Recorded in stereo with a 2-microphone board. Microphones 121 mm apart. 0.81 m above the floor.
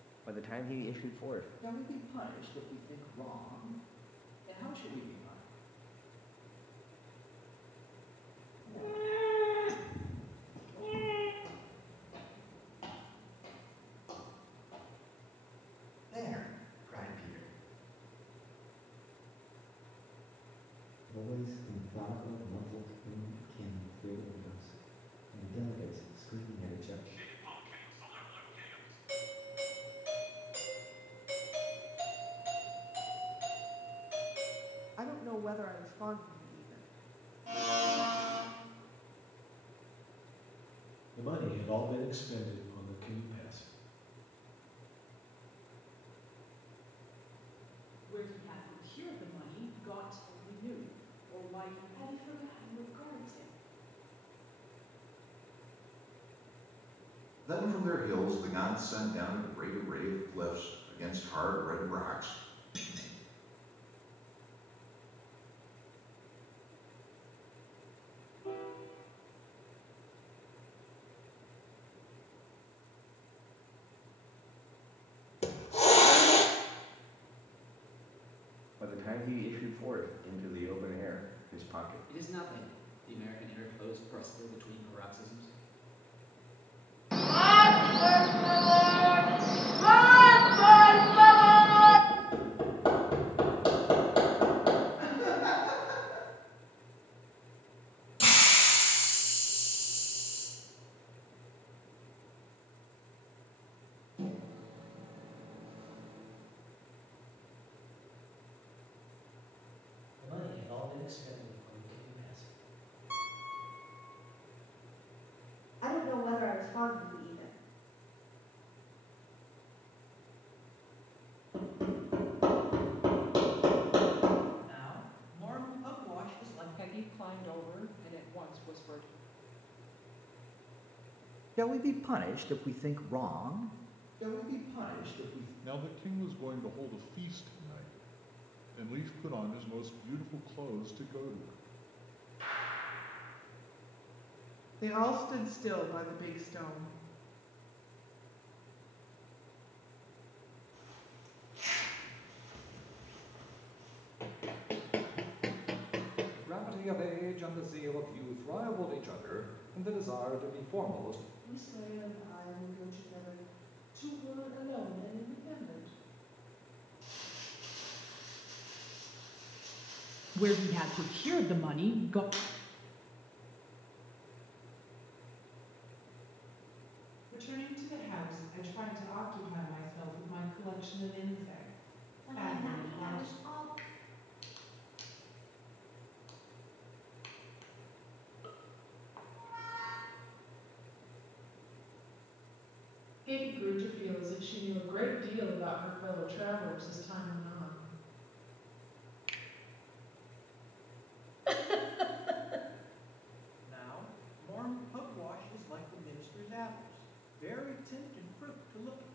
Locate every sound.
0.3 s a man speaking: 5° right (ahead or behind), 0.6 m; by 1.5 s 55° left (ahead or behind), 0.6 m
1.6 s a man speaking: 45° left (ahead or behind), 1.9 m
8.6 s a cat meowing: 80° left, 0.8 m
11.4 s footsteps: 75° left (ahead or behind), 3 m; by 14.9 s 50° left (ahead or behind), 3.5 m
16.1 s a man speaking: 5° left (ahead or behind), 3.5 m
21.1 s a man speaking: 80° left, 3 m
27.1 s whispering: 15° right (ahead or behind), 1.4 m
29.1 s a doorbell: 20° right (ahead or behind), 4.5 m
35.0 s a woman speaking: 25° right (ahead or behind), 0.9 m
37.5 s a blender: 75° right (ahead or behind), 1.3 m
41.2 s a man speaking: 65° left (ahead or behind), 1.3 m
48.1 s a woman speaking: 35° left (ahead or behind), 3 m
51.9 s a woman speaking: 40° left (ahead or behind), 4 m
57.5 s a man speaking: 25° right (ahead or behind), 3 m
62.8 s a clunk: 5° right (ahead or behind), 1.3 m
68.4 s a piano: 80° left, 4.5 m
75.4 s a hiss: 60° left (ahead or behind), 0.7 m
78.8 s a man speaking: 35° right (ahead or behind), 1.6 m
82.1 s a man speaking: 15° left (ahead or behind), 2 m
87.1 s a shout: centre (ahead or behind), 0.7 m
92.1 s hammering: 45° left (ahead or behind), 3.5 m
95.0 s laughter: 20° left (ahead or behind), 5 m
98.2 s a hiss: 50° left (ahead or behind), 1.3 m
104.2 s a microwave: 50° right (ahead or behind), 0.8 m
110.2 s a man speaking: 60° right (ahead or behind), 4 m
113.1 s a piano: 20° right (ahead or behind), 2.5 m
115.8 s a woman speaking: 75° left (ahead or behind), 3.5 m
121.5 s hammering: 40° right (ahead or behind), 5 m
124.6 s a man speaking: 5° left (ahead or behind), 4 m
126.7 s a woman speaking: 45° left (ahead or behind), 1.4 m
131.6 s a man speaking: 20° right (ahead or behind), 0.6 m
134.2 s a man speaking: 60° right (ahead or behind), 2.5 m
135.6 s a man speaking: 35° right (ahead or behind), 0.7 m
142.4 s a gunshot: 75° right (ahead or behind), 3 m
144.8 s a woman speaking: 35° left (ahead or behind), 1.2 m
150.7 s a zipper: 65° right (ahead or behind), 1.4 m
154.2 s running footsteps: 25° left (ahead or behind), 1.1 m; by 156.2 s 10° right (ahead or behind), 0.9 m
156.3 s a man speaking: 15° right (ahead or behind), 1.3 m
161.4 s a woman speaking: 20° left (ahead or behind), 5 m
167.0 s crumpling: 80° right, 5 m
170.3 s a woman speaking: 10° right (ahead or behind), 0.7 m
172.3 s breaking glass: 80° right, 2.5 m
177.3 s a woman speaking: 60° left (ahead or behind), 5 m
182.3 s a woman speaking: 40° left (ahead or behind), 4.5 m
183.8 s a crack: 55° left (ahead or behind), 1.6 m
189.4 s a squeak: 20° right (ahead or behind), 1.3 m
193.3 s a woman speaking: 65° right (ahead or behind), 4.5 m
199.3 s a finger snap: 45° right (ahead or behind), 0.5 m
201.5 s a giggle: 10° right (ahead or behind), 1.0 m
203.6 s a man speaking: 25° left (ahead or behind), 1.8 m